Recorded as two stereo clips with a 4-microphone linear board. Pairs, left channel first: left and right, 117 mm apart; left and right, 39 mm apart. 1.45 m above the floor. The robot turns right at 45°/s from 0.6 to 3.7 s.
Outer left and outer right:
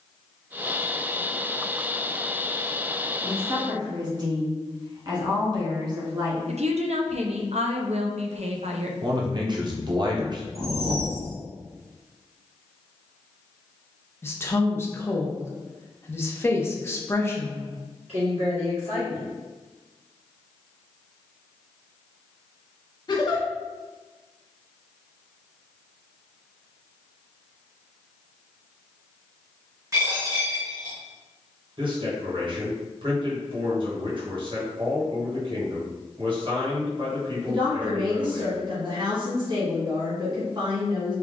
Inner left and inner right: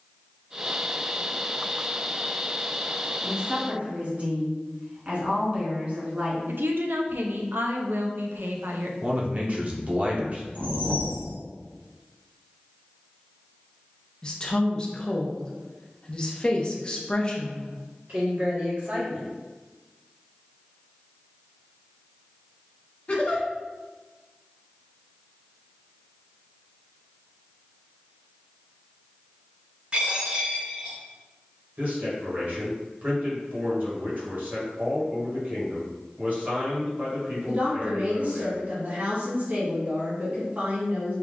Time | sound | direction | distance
3.2 | a woman speaking | 20° right (ahead or behind) | 1.5 m
6.5 | a woman speaking | 70° right (ahead or behind) | 0.6 m
9.0 | a man speaking | 40° right (ahead or behind) | 0.7 m
10.6 | a whoosh | 65° right (ahead or behind) | 0.9 m
14.2 | a woman speaking | 20° left (ahead or behind) | 0.7 m
18.1 | a woman speaking | 70° right (ahead or behind) | 1.4 m
23.1 | a giggle | 35° left (ahead or behind) | 1.4 m
29.9 | a dropped coin | 30° right (ahead or behind) | 1.8 m
31.8 | a man speaking | 50° right (ahead or behind) | 1.3 m
37.5 | a woman speaking | 45° right (ahead or behind) | 1.4 m